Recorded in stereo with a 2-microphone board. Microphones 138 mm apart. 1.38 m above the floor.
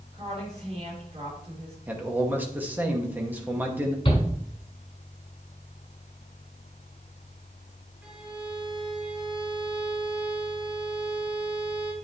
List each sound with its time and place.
0.1 s a woman speaking: 45° right (ahead or behind), 4.5 m
1.9 s a man speaking: 15° right (ahead or behind), 2 m
4.0 s a shout: 35° left (ahead or behind), 5 m
8.0 s a violin: 10° right (ahead or behind), 2.5 m